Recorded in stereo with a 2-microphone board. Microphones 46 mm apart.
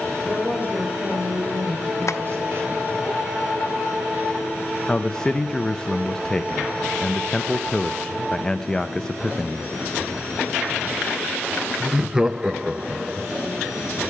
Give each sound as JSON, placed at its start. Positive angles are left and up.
{"t": 0.2, "sound": "a woman speaking", "side_deg": -30, "distance_m": 3.5}
{"t": 2.1, "sound": "tapping", "side_deg": 70, "distance_m": 0.7}
{"t": 4.9, "sound": "a man speaking", "side_deg": 15, "distance_m": 0.5}
{"t": 11.8, "sound": "laughter", "side_deg": -15, "distance_m": 0.7}